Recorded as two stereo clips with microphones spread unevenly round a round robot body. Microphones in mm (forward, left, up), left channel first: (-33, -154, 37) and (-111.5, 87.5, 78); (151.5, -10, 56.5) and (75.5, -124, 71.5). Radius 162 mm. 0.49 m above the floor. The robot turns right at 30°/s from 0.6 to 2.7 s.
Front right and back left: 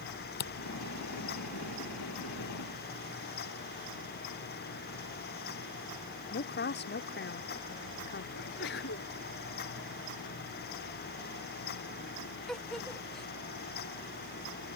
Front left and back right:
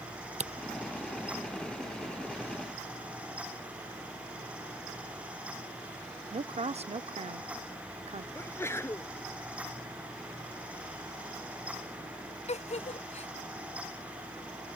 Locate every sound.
0.4 s a camera shutter: 90° right
6.3 s a woman speaking: 90° right
8.3 s a sneeze: 15° right
12.5 s a giggle: 15° left